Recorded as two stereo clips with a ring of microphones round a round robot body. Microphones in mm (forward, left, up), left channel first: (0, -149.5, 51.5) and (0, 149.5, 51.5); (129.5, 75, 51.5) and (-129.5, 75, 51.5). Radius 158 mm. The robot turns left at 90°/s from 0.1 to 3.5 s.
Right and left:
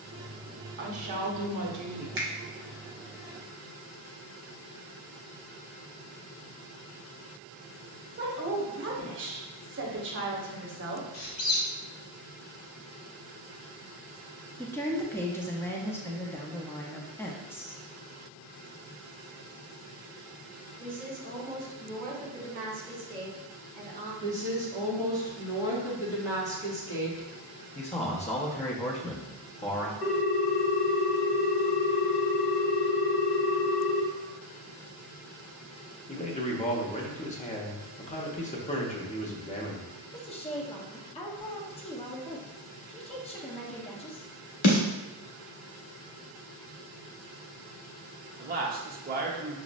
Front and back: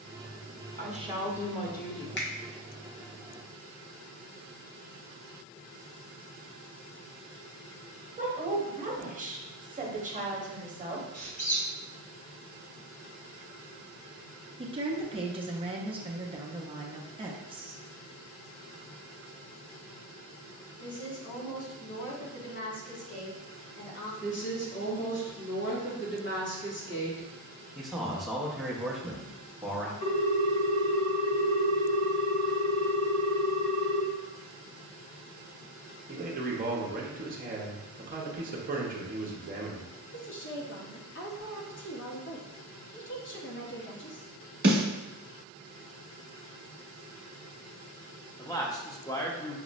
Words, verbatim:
achar alguma dica. What old rubbish, said the child to herself. He turned the pages and ran his finger down the line of X. This is almost north of the Damascus Gate, and on... This is almost north of the Damascus Gate. He saw a solitary horseman, far off. He laid the revolver right into his hand and caught a piece of furniture he was examining. Just a shade, Father. I will pour out the tea while we wait. Do you take sugar, my dear Duchess? At last, the squire drew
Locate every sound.
0.8 s a woman speaking: 135° left, 0.9 m; by 2.1 s 20° left, 0.9 m
2.2 s a finger snap: 45° left, 0.9 m; by 2.3 s 30° left, 0.9 m
8.2 s a woman speaking: 125° left, 0.9 m
11.1 s a squeak: 60° right, 1.0 m
14.6 s a woman speaking: 160° right, 0.5 m
20.8 s a woman speaking: 30° left, 1.4 m
24.2 s a woman speaking: 15° left, 1.5 m
27.8 s a man speaking: 90° right, 0.7 m
30.0 s a ringtone: 40° right, 0.9 m
36.1 s a man speaking: 145° right, 0.7 m
40.1 s a woman speaking: 25° right, 0.8 m
44.6 s a snare drum: 125° right, 0.6 m
48.4 s a man speaking: 65° left, 0.6 m